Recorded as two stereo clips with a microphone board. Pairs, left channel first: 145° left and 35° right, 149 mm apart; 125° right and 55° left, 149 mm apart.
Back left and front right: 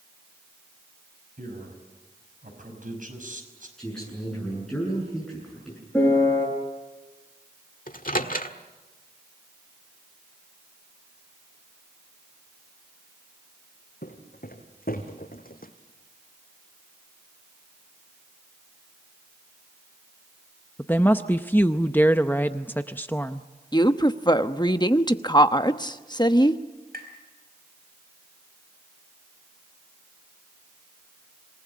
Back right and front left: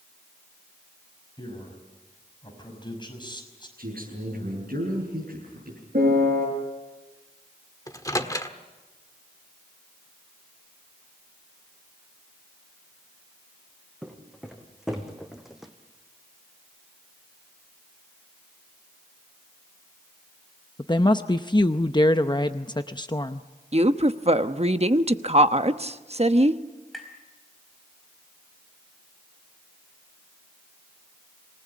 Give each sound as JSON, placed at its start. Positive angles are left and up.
{"t": 1.4, "sound": "a man speaking", "azimuth_deg": -65, "distance_m": 5.5}
{"t": 3.8, "sound": "a man speaking", "azimuth_deg": 60, "distance_m": 7.5}
{"t": 5.9, "sound": "a piano", "azimuth_deg": 65, "distance_m": 8.5}
{"t": 7.9, "sound": "a microwave", "azimuth_deg": 170, "distance_m": 1.4}
{"t": 14.0, "sound": "footsteps", "azimuth_deg": 145, "distance_m": 4.5}
{"t": 20.8, "sound": "a woman speaking", "azimuth_deg": -150, "distance_m": 0.6}
{"t": 23.7, "sound": "a woman speaking", "azimuth_deg": 90, "distance_m": 0.9}
{"t": 26.9, "sound": "tapping", "azimuth_deg": -35, "distance_m": 4.5}